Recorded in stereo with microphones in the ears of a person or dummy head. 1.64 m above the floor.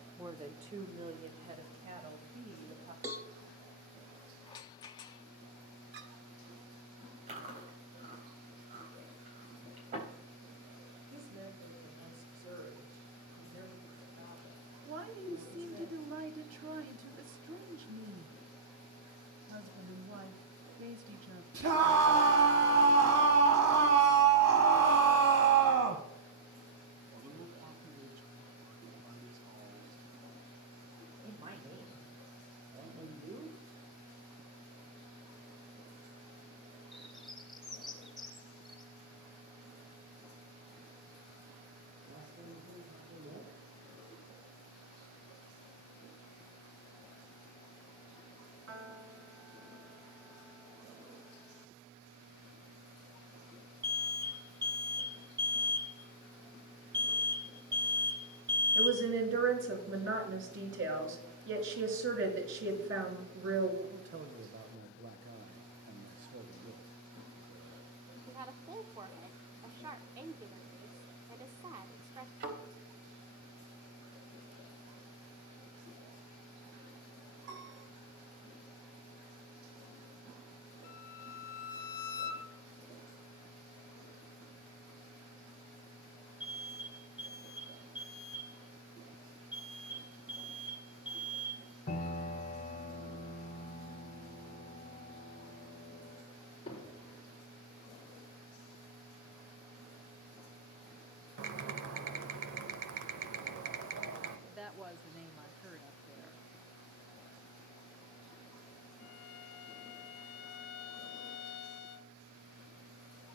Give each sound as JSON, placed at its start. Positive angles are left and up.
{"t": 0.2, "sound": "a woman speaking", "side_deg": -10, "distance_m": 0.8}
{"t": 3.0, "sound": "a cowbell", "side_deg": -15, "distance_m": 1.1}
{"t": 4.5, "sound": "a rattle", "side_deg": 20, "distance_m": 0.5}
{"t": 5.9, "sound": "a clink", "side_deg": -50, "distance_m": 1.0}
{"t": 7.3, "sound": "chewing", "side_deg": -40, "distance_m": 4.0}
{"t": 11.1, "sound": "a woman speaking", "side_deg": -75, "distance_m": 5.5}
{"t": 14.8, "sound": "a woman speaking", "side_deg": -65, "distance_m": 1.4}
{"t": 21.5, "sound": "a scream", "side_deg": -80, "distance_m": 1.6}
{"t": 27.1, "sound": "a man speaking", "side_deg": -50, "distance_m": 1.9}
{"t": 31.2, "sound": "a man speaking", "side_deg": -25, "distance_m": 1.7}
{"t": 36.9, "sound": "a bird", "side_deg": 0, "distance_m": 1.3}
{"t": 42.0, "sound": "a man speaking", "side_deg": -45, "distance_m": 5.5}
{"t": 48.7, "sound": "a piano", "side_deg": -75, "distance_m": 2.0}
{"t": 53.8, "sound": "an alarm", "side_deg": -20, "distance_m": 1.1}
{"t": 58.8, "sound": "a woman speaking", "side_deg": -65, "distance_m": 5.5}
{"t": 63.8, "sound": "a man speaking", "side_deg": -55, "distance_m": 1.5}
{"t": 68.3, "sound": "a woman speaking", "side_deg": -20, "distance_m": 0.9}
{"t": 72.4, "sound": "a thud", "side_deg": -55, "distance_m": 3.5}
{"t": 77.4, "sound": "a piano", "side_deg": -65, "distance_m": 5.0}
{"t": 80.8, "sound": "a violin", "side_deg": 70, "distance_m": 2.5}
{"t": 86.4, "sound": "an alarm", "side_deg": -5, "distance_m": 2.0}
{"t": 91.9, "sound": "a piano", "side_deg": 40, "distance_m": 1.2}
{"t": 96.7, "sound": "hammering", "side_deg": 25, "distance_m": 4.0}
{"t": 101.4, "sound": "typing on a keyboard", "side_deg": -65, "distance_m": 1.0}
{"t": 104.5, "sound": "a woman speaking", "side_deg": -5, "distance_m": 0.6}
{"t": 109.0, "sound": "a violin", "side_deg": 60, "distance_m": 1.0}